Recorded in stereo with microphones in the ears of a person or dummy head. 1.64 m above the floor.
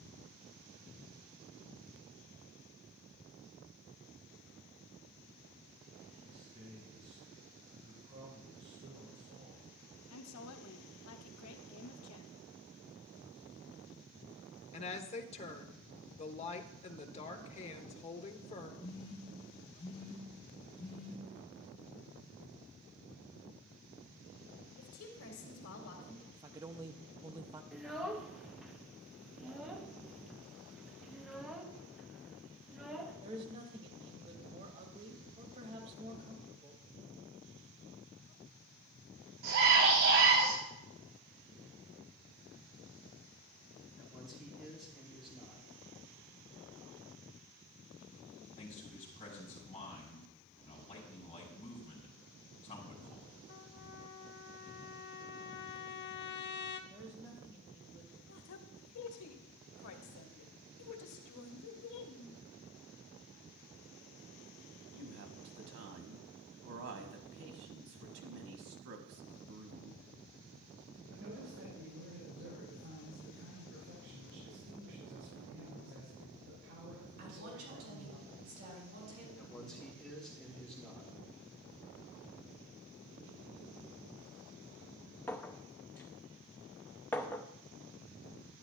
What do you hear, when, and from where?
6.3 s a man speaking: 30° right (ahead or behind), 2.0 m
10.1 s a woman speaking: 85° left, 0.9 m
14.7 s a woman speaking: 35° left (ahead or behind), 1.1 m
18.8 s a phone buzzing: 35° left (ahead or behind), 5.5 m
24.8 s a woman speaking: 85° left, 2 m
26.3 s a man speaking: 20° right (ahead or behind), 0.8 m
27.7 s a child speaking: 5° right (ahead or behind), 1.1 m
33.2 s a woman speaking: 30° right (ahead or behind), 2.5 m
39.4 s a scream: 70° right (ahead or behind), 3.5 m
44.0 s a man speaking: centre (ahead or behind), 4.5 m
48.5 s a man speaking: 40° left (ahead or behind), 4.5 m
53.5 s a trumpet: 45° left (ahead or behind), 0.6 m
56.9 s a woman speaking: 15° right (ahead or behind), 4.5 m
58.3 s a woman speaking: 65° left (ahead or behind), 1.4 m
64.9 s a woman speaking: 65° right (ahead or behind), 1.4 m
71.1 s a man speaking: 65° right (ahead or behind), 4 m
77.2 s a woman speaking: 50° right (ahead or behind), 6 m
79.3 s a man speaking: 5° left (ahead or behind), 2 m
85.3 s a clink: 10° left (ahead or behind), 0.7 m